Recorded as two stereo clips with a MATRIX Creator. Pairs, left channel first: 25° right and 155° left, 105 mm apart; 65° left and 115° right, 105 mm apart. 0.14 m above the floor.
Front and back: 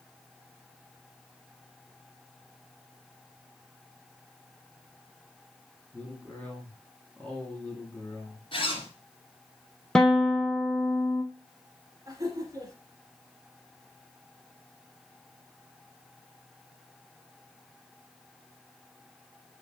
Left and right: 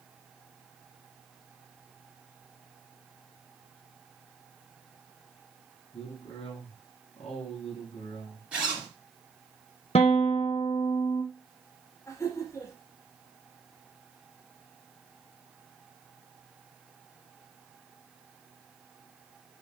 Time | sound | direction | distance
5.9 | a man speaking | 55° left | 4 m
8.5 | a zipper | 35° right | 2.5 m
9.9 | a guitar | 60° left | 1.2 m
12.1 | laughter | 120° left | 1.9 m